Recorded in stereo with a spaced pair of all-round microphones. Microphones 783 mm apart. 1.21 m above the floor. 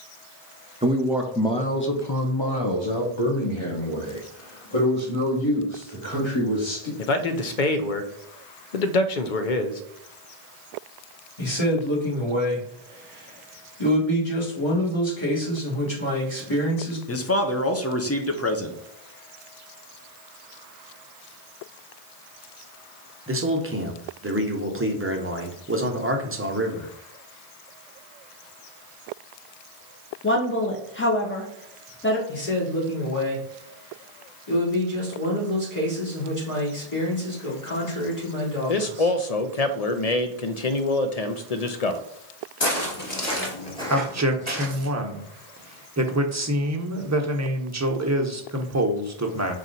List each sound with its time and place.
0.8 s a man speaking: 10° right (ahead or behind), 0.7 m; by 6.9 s 35° left (ahead or behind), 2.5 m
7.0 s a man speaking: 85° left, 0.8 m
11.4 s a man speaking: 35° left (ahead or behind), 1.8 m
17.1 s a man speaking: 20° left (ahead or behind), 0.5 m
23.3 s a man speaking: 20° right (ahead or behind), 0.7 m
30.2 s a woman speaking: 20° left (ahead or behind), 0.5 m
32.3 s a man speaking: 25° left (ahead or behind), 2.5 m
38.7 s a man speaking: 55° left (ahead or behind), 0.6 m
42.6 s footsteps: 35° left (ahead or behind), 1.5 m; by 44.9 s 20° right (ahead or behind), 1.5 m
43.9 s a man speaking: 25° right (ahead or behind), 0.7 m